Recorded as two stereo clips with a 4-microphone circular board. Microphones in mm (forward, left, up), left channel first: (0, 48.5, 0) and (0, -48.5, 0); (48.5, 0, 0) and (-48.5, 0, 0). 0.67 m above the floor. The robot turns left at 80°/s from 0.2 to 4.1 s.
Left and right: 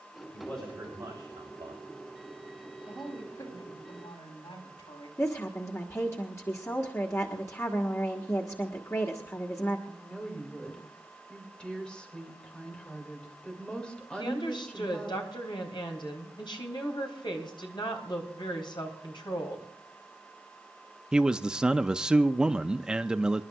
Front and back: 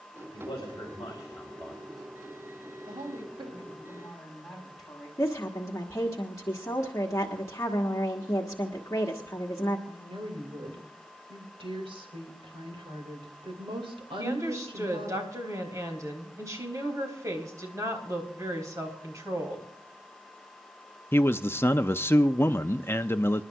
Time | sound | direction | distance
0.3 | a man speaking | 25° left | 3.5 m
2.9 | a woman speaking | 170° right | 6 m
5.2 | a woman speaking | 40° left | 1.3 m
9.9 | a woman speaking | 170° left | 2.5 m
14.2 | a woman speaking | 125° left | 3.5 m
21.1 | a man speaking | 20° right | 0.5 m